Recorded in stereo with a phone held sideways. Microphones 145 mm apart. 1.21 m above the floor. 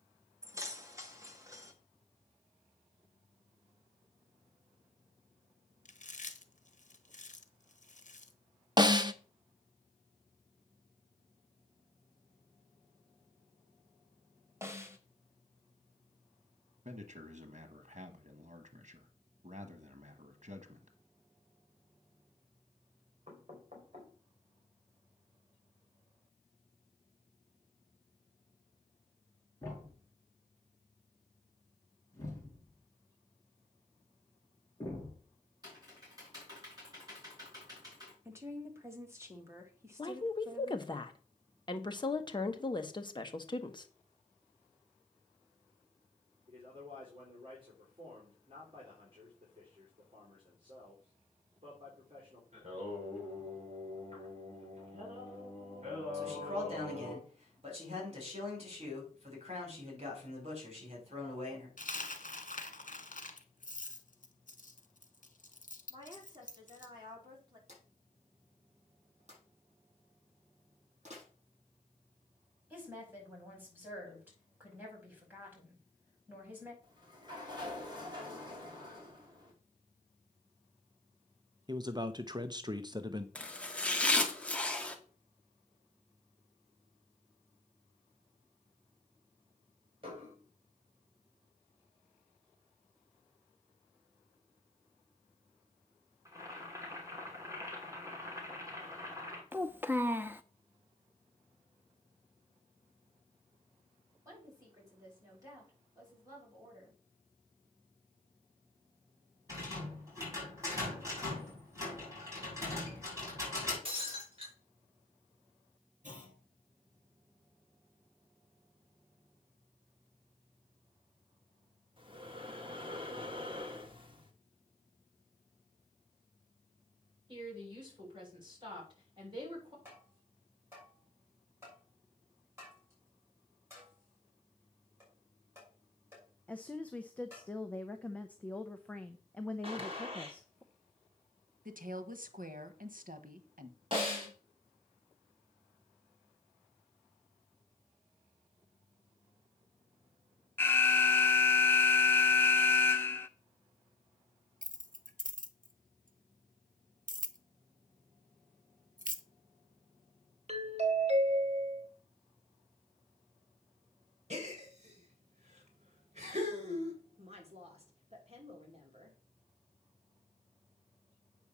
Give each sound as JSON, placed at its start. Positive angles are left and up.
{"t": 0.4, "sound": "keys jangling", "side_deg": -20, "distance_m": 1.5}
{"t": 5.8, "sound": "chewing", "side_deg": 60, "distance_m": 1.0}
{"t": 8.8, "sound": "a snare drum", "side_deg": -30, "distance_m": 0.7}
{"t": 14.6, "sound": "a snare drum", "side_deg": -20, "distance_m": 1.4}
{"t": 16.9, "sound": "a man speaking", "side_deg": -55, "distance_m": 1.0}
{"t": 23.3, "sound": "knocking", "side_deg": -45, "distance_m": 3.5}
{"t": 29.6, "sound": "a thud", "side_deg": 20, "distance_m": 3.0}
{"t": 35.6, "sound": "typing on a keyboard", "side_deg": -25, "distance_m": 6.5}
{"t": 38.2, "sound": "a woman speaking", "side_deg": -20, "distance_m": 2.0}
{"t": 40.0, "sound": "a woman speaking", "side_deg": 30, "distance_m": 1.2}
{"t": 46.5, "sound": "a man speaking", "side_deg": -35, "distance_m": 4.0}
{"t": 52.5, "sound": "singing", "side_deg": -50, "distance_m": 7.0}
{"t": 56.1, "sound": "a man speaking", "side_deg": -45, "distance_m": 6.0}
{"t": 61.8, "sound": "a dropped coin", "side_deg": 65, "distance_m": 1.6}
{"t": 65.9, "sound": "a woman speaking", "side_deg": -30, "distance_m": 4.0}
{"t": 67.7, "sound": "a drawer", "side_deg": -50, "distance_m": 7.0}
{"t": 72.7, "sound": "a woman speaking", "side_deg": -15, "distance_m": 6.0}
{"t": 76.8, "sound": "a sliding door", "side_deg": -30, "distance_m": 3.5}
{"t": 81.7, "sound": "a man speaking", "side_deg": -30, "distance_m": 0.6}
{"t": 83.3, "sound": "chopping", "side_deg": 10, "distance_m": 1.4}
{"t": 90.0, "sound": "dishes clattering", "side_deg": -40, "distance_m": 5.0}
{"t": 96.2, "sound": "boiling", "side_deg": -20, "distance_m": 3.0}
{"t": 99.5, "sound": "a child speaking", "side_deg": -15, "distance_m": 0.6}
{"t": 104.2, "sound": "a woman speaking", "side_deg": -25, "distance_m": 7.0}
{"t": 109.5, "sound": "a rattle", "side_deg": -20, "distance_m": 7.5}
{"t": 113.8, "sound": "breaking glass", "side_deg": -40, "distance_m": 5.0}
{"t": 116.0, "sound": "a clunk", "side_deg": -60, "distance_m": 3.0}
{"t": 122.0, "sound": "breathing", "side_deg": -35, "distance_m": 1.3}
{"t": 127.3, "sound": "a woman speaking", "side_deg": -30, "distance_m": 6.5}
{"t": 129.8, "sound": "tapping", "side_deg": -15, "distance_m": 6.5}
{"t": 136.5, "sound": "a woman speaking", "side_deg": 10, "distance_m": 0.7}
{"t": 139.6, "sound": "a gunshot", "side_deg": -40, "distance_m": 2.0}
{"t": 141.7, "sound": "a woman speaking", "side_deg": -70, "distance_m": 1.1}
{"t": 143.9, "sound": "a snare drum", "side_deg": -35, "distance_m": 4.5}
{"t": 150.6, "sound": "an alarm", "side_deg": 15, "distance_m": 0.6}
{"t": 154.6, "sound": "keys jangling", "side_deg": -70, "distance_m": 0.9}
{"t": 160.5, "sound": "a doorbell", "side_deg": -45, "distance_m": 1.1}
{"t": 164.3, "sound": "a gasp", "side_deg": -50, "distance_m": 2.5}
{"t": 167.2, "sound": "a woman speaking", "side_deg": -45, "distance_m": 2.0}